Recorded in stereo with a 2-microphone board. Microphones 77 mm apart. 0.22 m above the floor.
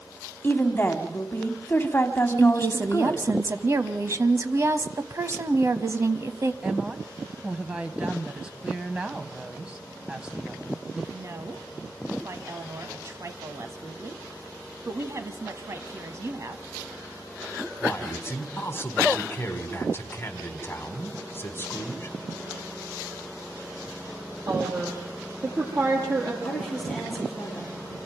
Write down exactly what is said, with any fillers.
Even then, it will be thirty-five thousand dollars. In case of the absence of near relations, we ask the person we are visiting if they... Emily, what have I done that is clear now, Rose? Asked the other. No, you find Eleanor a trifle less goodly, but we have as much right here as you have. Why, it's impossible to carry that to Camden Town, said Scrooge. Oliver, the proprietor of Archie's Anna's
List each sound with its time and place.
0.4 s a woman speaking: 30° left (ahead or behind), 1.6 m
2.4 s a woman speaking: 35° right (ahead or behind), 1.1 m
6.6 s a woman speaking: 10° right (ahead or behind), 1.1 m
11.1 s a woman speaking: 35° right (ahead or behind), 1.3 m
17.8 s a man speaking: 30° left (ahead or behind), 1.6 m
24.5 s a woman speaking: 45° right (ahead or behind), 5.5 m
26.4 s a woman speaking: 5° left (ahead or behind), 7 m